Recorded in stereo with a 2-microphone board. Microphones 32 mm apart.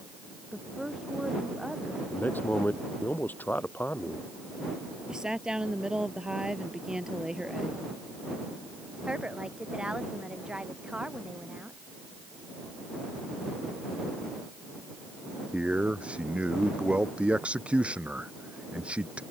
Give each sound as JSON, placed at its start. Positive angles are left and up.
{"t": 0.5, "sound": "a woman speaking", "side_deg": -15}
{"t": 2.1, "sound": "a man speaking", "side_deg": 70}
{"t": 5.1, "sound": "a woman speaking", "side_deg": -25}
{"t": 9.1, "sound": "a woman speaking", "side_deg": -30}
{"t": 15.5, "sound": "a man speaking", "side_deg": -35}